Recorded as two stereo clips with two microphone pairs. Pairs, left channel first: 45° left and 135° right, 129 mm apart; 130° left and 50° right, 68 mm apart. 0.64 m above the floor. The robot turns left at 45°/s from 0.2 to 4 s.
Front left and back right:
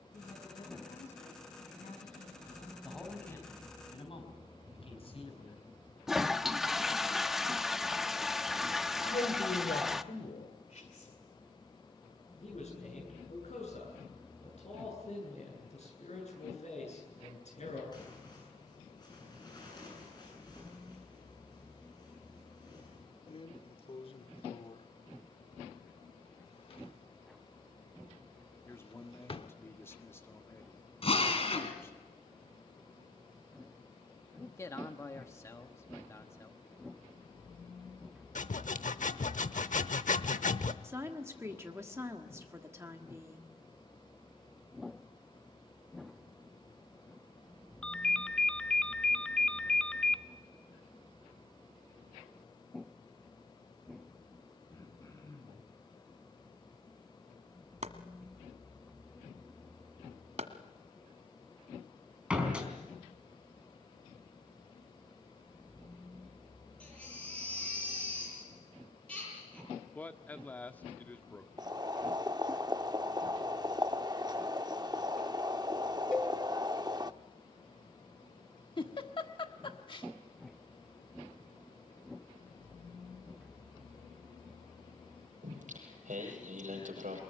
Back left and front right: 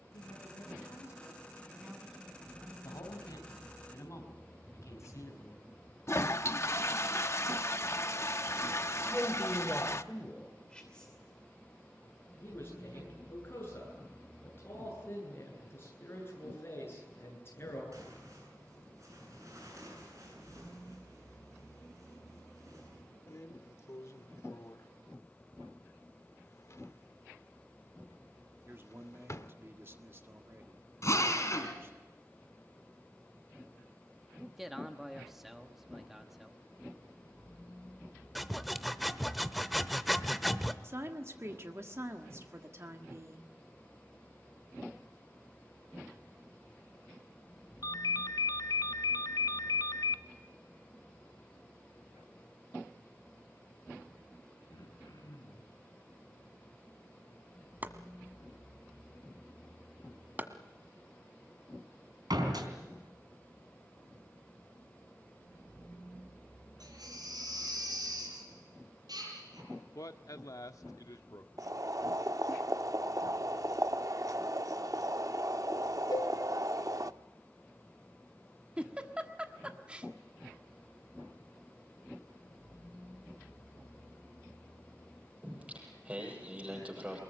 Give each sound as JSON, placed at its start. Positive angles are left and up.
{"t": 0.1, "sound": "a woman speaking", "azimuth_deg": 115, "distance_m": 6.0}
{"t": 2.8, "sound": "a man speaking", "azimuth_deg": 140, "distance_m": 5.5}
{"t": 4.6, "sound": "a rattle", "azimuth_deg": -140, "distance_m": 3.5}
{"t": 6.1, "sound": "a toilet flushing", "azimuth_deg": 140, "distance_m": 0.8}
{"t": 9.0, "sound": "a man speaking", "azimuth_deg": 55, "distance_m": 2.5}
{"t": 12.4, "sound": "a man speaking", "azimuth_deg": 75, "distance_m": 9.5}
{"t": 17.9, "sound": "tearing paper", "azimuth_deg": -10, "distance_m": 9.0}
{"t": 23.3, "sound": "a drawer", "azimuth_deg": 90, "distance_m": 1.0}
{"t": 28.6, "sound": "a man speaking", "azimuth_deg": -20, "distance_m": 1.6}
{"t": 31.0, "sound": "a drill", "azimuth_deg": 85, "distance_m": 3.0}
{"t": 34.4, "sound": "a man speaking", "azimuth_deg": 25, "distance_m": 1.2}
{"t": 38.4, "sound": "sawing", "azimuth_deg": 35, "distance_m": 0.8}
{"t": 40.8, "sound": "a woman speaking", "azimuth_deg": -75, "distance_m": 1.5}
{"t": 47.8, "sound": "a ringtone", "azimuth_deg": 130, "distance_m": 0.7}
{"t": 54.7, "sound": "throat clearing", "azimuth_deg": 110, "distance_m": 3.5}
{"t": 57.8, "sound": "chopping", "azimuth_deg": -110, "distance_m": 1.4}
{"t": 62.3, "sound": "a door slam", "azimuth_deg": -55, "distance_m": 4.0}
{"t": 66.8, "sound": "a baby crying", "azimuth_deg": -35, "distance_m": 8.0}
{"t": 70.0, "sound": "a man speaking", "azimuth_deg": 120, "distance_m": 1.0}
{"t": 71.6, "sound": "boiling", "azimuth_deg": -80, "distance_m": 0.6}
{"t": 76.1, "sound": "a cowbell", "azimuth_deg": 130, "distance_m": 5.5}
{"t": 78.8, "sound": "a giggle", "azimuth_deg": 15, "distance_m": 1.5}
{"t": 85.4, "sound": "singing", "azimuth_deg": -120, "distance_m": 7.5}